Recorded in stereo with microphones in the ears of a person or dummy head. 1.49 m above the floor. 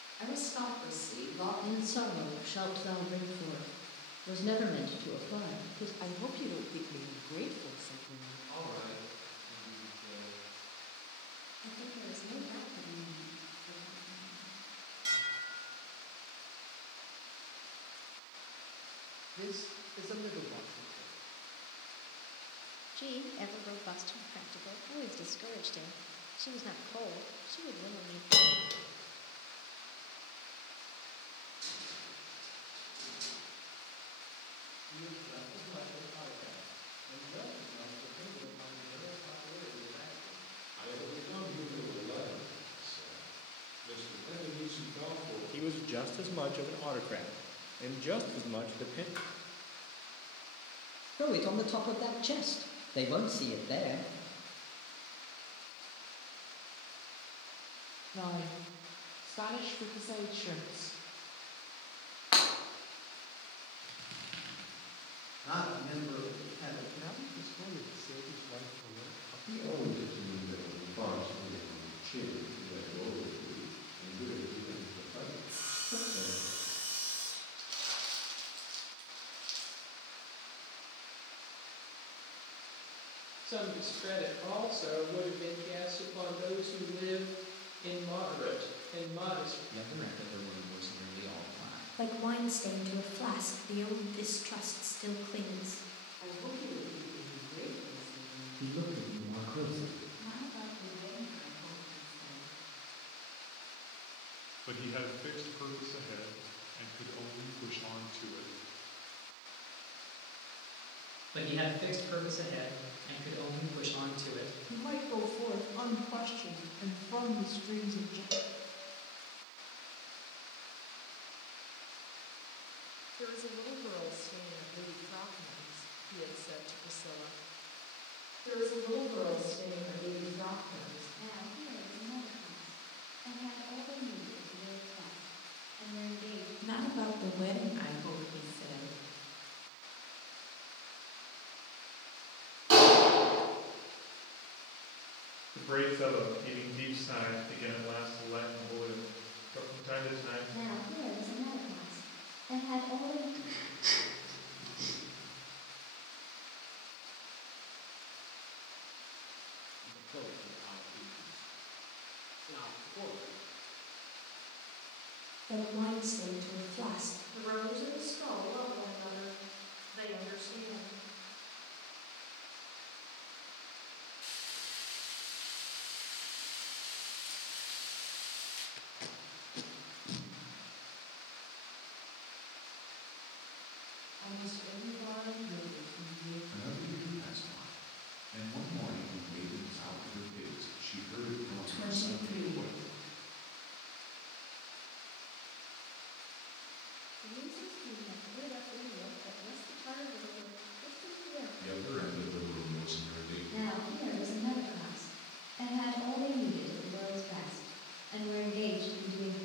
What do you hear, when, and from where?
0.2 s a woman speaking: 85° left, 2 m
1.6 s a woman speaking: 50° left (ahead or behind), 0.7 m
6.0 s a woman speaking: 30° left (ahead or behind), 0.7 m
8.5 s a man speaking: 65° right (ahead or behind), 2 m
11.6 s a woman speaking: 80° left, 1.2 m
15.1 s dishes clattering: 25° right (ahead or behind), 1.6 m
19.4 s a man speaking: 40° right (ahead or behind), 0.6 m
23.0 s a woman speaking: 45° left (ahead or behind), 0.6 m
28.3 s a bell: 65° left (ahead or behind), 0.9 m
31.6 s a cupboard door: 65° right (ahead or behind), 2.5 m
34.9 s a man speaking: 85° left, 3 m
40.8 s a man speaking: 35° right (ahead or behind), 2.5 m
45.5 s a man speaking: 10° left (ahead or behind), 0.5 m
49.1 s a splash: 85° left, 1.5 m
51.2 s a man speaking: 30° left (ahead or behind), 0.6 m
58.1 s a woman speaking: 25° left (ahead or behind), 0.6 m
62.3 s breaking glass: 30° left (ahead or behind), 1.3 m
63.8 s a squeak: 60° right (ahead or behind), 0.8 m
65.4 s a man speaking: 35° left (ahead or behind), 2 m
67.0 s a man speaking: 20° left (ahead or behind), 0.6 m
69.5 s a man speaking: 20° left (ahead or behind), 2.5 m
75.5 s sawing: 15° right (ahead or behind), 1.2 m
77.6 s crumpling: 30° right (ahead or behind), 1.5 m
83.5 s a woman speaking: 10° right (ahead or behind), 1.1 m
89.7 s a man speaking: 30° right (ahead or behind), 0.7 m
92.0 s a woman speaking: 55° left (ahead or behind), 0.9 m
96.2 s a woman speaking: 20° left (ahead or behind), 2.5 m
98.6 s a man speaking: 55° right (ahead or behind), 0.8 m
100.2 s a woman speaking: 50° left (ahead or behind), 2.5 m
104.7 s a man speaking: 40° left (ahead or behind), 0.9 m
111.3 s a man speaking: 80° right, 1.5 m
114.7 s a woman speaking: 20° left (ahead or behind), 1.3 m
118.3 s a cowbell: 25° right (ahead or behind), 0.8 m
123.2 s a woman speaking: 70° left (ahead or behind), 0.7 m
128.4 s a woman speaking: 50° left (ahead or behind), 3 m
131.2 s a woman speaking: 10° right (ahead or behind), 2.5 m
136.6 s a woman speaking: 65° left (ahead or behind), 1.4 m
142.7 s a clap: 85° right, 3 m
145.6 s a man speaking: 55° left (ahead or behind), 1.3 m
150.5 s a woman speaking: 15° left (ahead or behind), 2.5 m
153.3 s breathing: 50° right (ahead or behind), 1.0 m
159.8 s a man speaking: 50° left (ahead or behind), 0.7 m
165.5 s a woman speaking: 20° right (ahead or behind), 1.9 m
167.3 s a woman speaking: 85° right, 1.7 m
174.2 s frying: 85° left, 1.8 m
178.8 s tape being pulled: 45° left (ahead or behind), 0.6 m
184.2 s a woman speaking: 85° right, 2 m
186.5 s a man speaking: 10° left (ahead or behind), 3 m
191.7 s a woman speaking: 60° left (ahead or behind), 2.5 m
197.2 s a woman speaking: 20° left (ahead or behind), 1.1 m
201.6 s a man speaking: 75° left (ahead or behind), 1.7 m
203.5 s a woman speaking: 20° left (ahead or behind), 1.8 m